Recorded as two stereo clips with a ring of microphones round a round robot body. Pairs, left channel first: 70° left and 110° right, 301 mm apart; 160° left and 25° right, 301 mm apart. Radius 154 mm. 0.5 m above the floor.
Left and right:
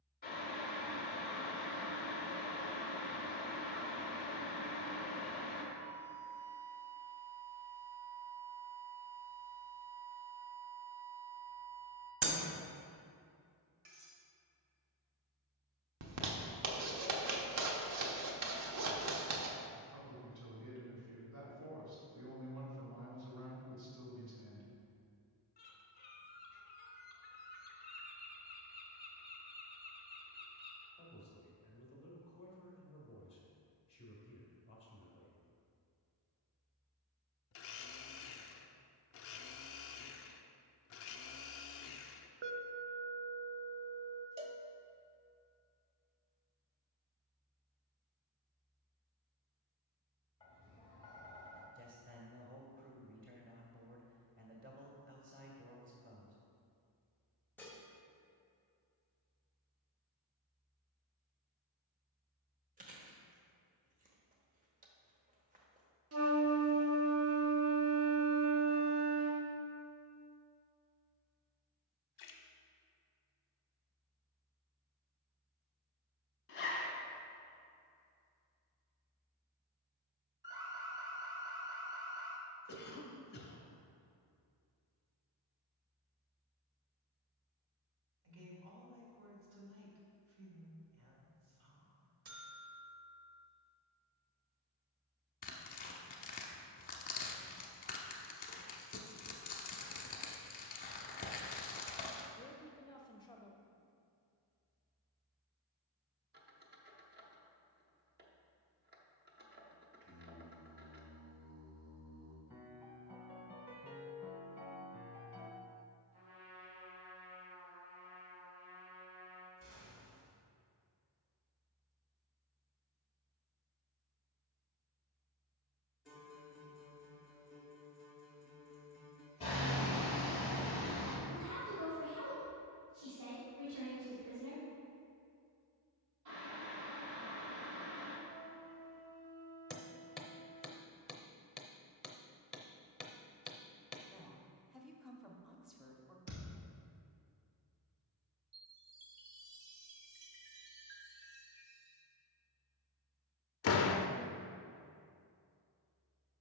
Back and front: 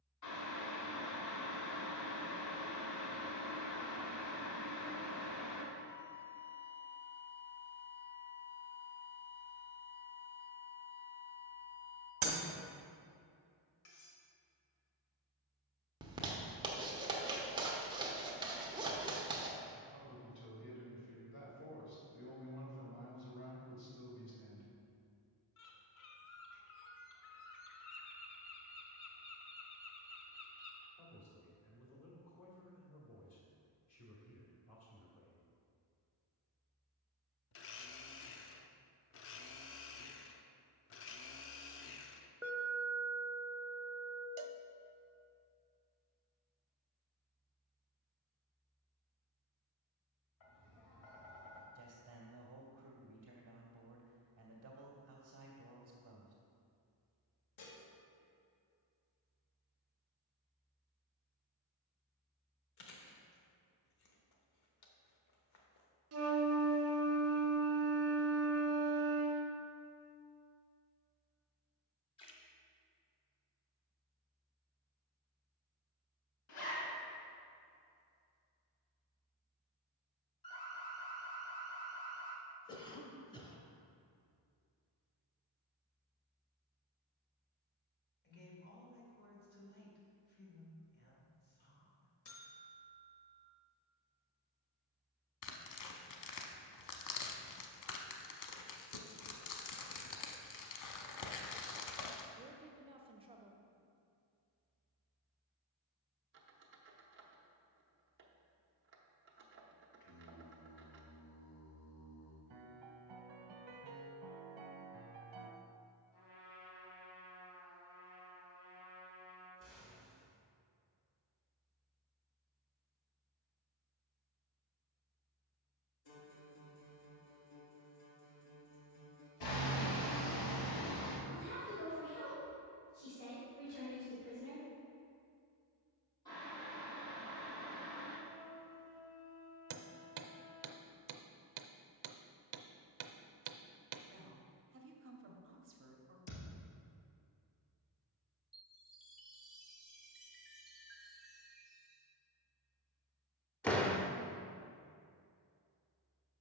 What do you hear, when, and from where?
0.2 s boiling: 130° left, 1.3 m
5.7 s a flute: 10° right, 1.4 m
12.2 s breaking glass: 60° right, 1.2 m
13.8 s cutlery clinking: 170° right, 1.7 m
16.0 s a zipper: 95° right, 1.0 m
19.7 s a man speaking: 150° right, 2.5 m
25.6 s a bird: 130° left, 1.1 m
31.0 s a man speaking: 135° left, 2.0 m
37.5 s a blender: 110° left, 0.5 m
42.4 s an alarm: 105° right, 0.6 m
44.4 s a cowbell: 40° right, 0.5 m
50.4 s tapping: 140° left, 1.7 m
51.8 s a man speaking: 65° right, 1.7 m
57.6 s dishes clattering: 150° left, 1.4 m
62.8 s chewing: 175° right, 1.1 m
66.1 s a flute: 65° right, 0.9 m
72.2 s a splash: 85° left, 0.8 m
76.5 s a zipper: 120° left, 2.5 m
80.4 s an alarm: 165° right, 2.0 m
82.7 s a cough: 95° left, 1.1 m
88.2 s a woman speaking: 150° right, 2 m
92.2 s a buzzer: 155° right, 0.9 m
95.4 s tearing paper: 130° left, 0.7 m
102.4 s a woman speaking: 15° left, 0.8 m
106.3 s a squeak: 65° right, 0.8 m
110.0 s singing: 170° right, 1.4 m
112.5 s a piano: 30° right, 1.0 m
116.1 s a trumpet: straight behind, 2.5 m
119.6 s an explosion: 115° right, 2.5 m
126.0 s a guitar: 160° left, 2.5 m
129.4 s hammering: 140° left, 3 m
131.3 s a woman speaking: 150° right, 2.5 m
136.2 s boiling: 125° right, 2.5 m
138.3 s a flute: 105° right, 2 m
139.7 s hammering: 20° right, 0.6 m
144.1 s a woman speaking: 25° right, 1.0 m
146.3 s a thud: 170° right, 1.5 m
148.5 s a chime: 110° right, 1.2 m
153.6 s a door slam: 75° left, 0.6 m